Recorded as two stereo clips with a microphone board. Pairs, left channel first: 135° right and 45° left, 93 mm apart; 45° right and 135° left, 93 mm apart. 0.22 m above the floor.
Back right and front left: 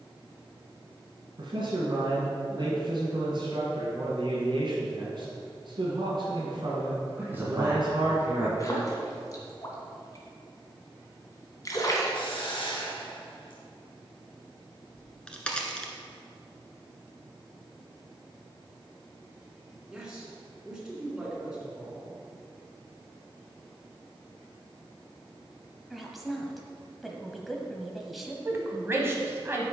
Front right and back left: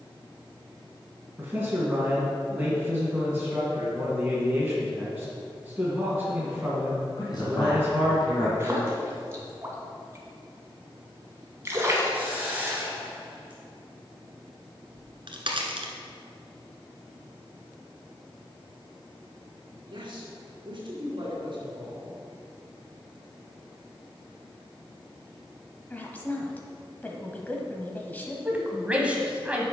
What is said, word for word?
Professor Ryan, late physical instructor in one of the aviation camps, stood hawksily in front of him quick as a lion's heart. You're a pilot. Yes. Which do you like best of all? Perhaps not. But it will be good for me that he should. Good gracious! I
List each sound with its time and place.
1.4 s a man speaking: 60° left, 1.9 m
7.2 s a man speaking: 20° right, 2.5 m
8.6 s a splash: 170° right, 1.9 m
12.1 s a hiss: 150° right, 3 m
14.9 s a crack: 145° left, 1.2 m
19.9 s a man speaking: 125° left, 3 m
25.9 s a woman speaking: 45° right, 1.1 m
28.4 s a woman speaking: 70° left, 1.5 m